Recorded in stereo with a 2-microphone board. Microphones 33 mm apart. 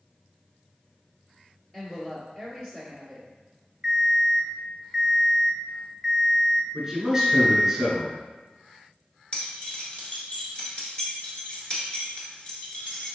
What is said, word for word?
and will love every second of it. But you must come to the settlement.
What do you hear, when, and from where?
1.7 s a woman speaking: 20° left (ahead or behind), 1.3 m
3.8 s an alarm clock: 10° right (ahead or behind), 1.0 m
6.7 s a man speaking: 15° right (ahead or behind), 1.1 m
9.3 s keys jangling: 35° left (ahead or behind), 1.1 m